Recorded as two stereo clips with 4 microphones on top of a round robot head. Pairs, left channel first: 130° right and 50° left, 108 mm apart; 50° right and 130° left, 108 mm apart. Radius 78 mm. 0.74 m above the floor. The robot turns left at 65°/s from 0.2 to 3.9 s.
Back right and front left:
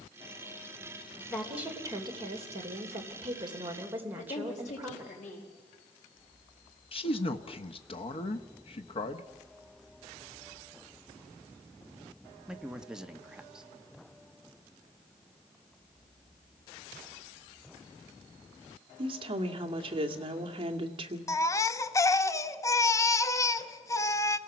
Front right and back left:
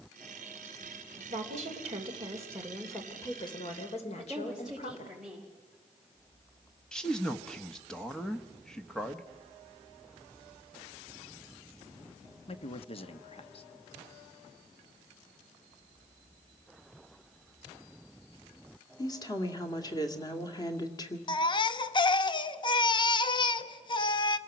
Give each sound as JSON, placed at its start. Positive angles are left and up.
{"t": 1.3, "sound": "a woman speaking", "azimuth_deg": 145, "distance_m": 3.0}
{"t": 4.2, "sound": "a woman speaking", "azimuth_deg": -135, "distance_m": 4.0}
{"t": 6.9, "sound": "a man speaking", "azimuth_deg": -130, "distance_m": 1.2}
{"t": 12.5, "sound": "a man speaking", "azimuth_deg": -35, "distance_m": 1.2}
{"t": 19.0, "sound": "a woman speaking", "azimuth_deg": 10, "distance_m": 2.0}
{"t": 21.3, "sound": "a baby crying", "azimuth_deg": -75, "distance_m": 0.9}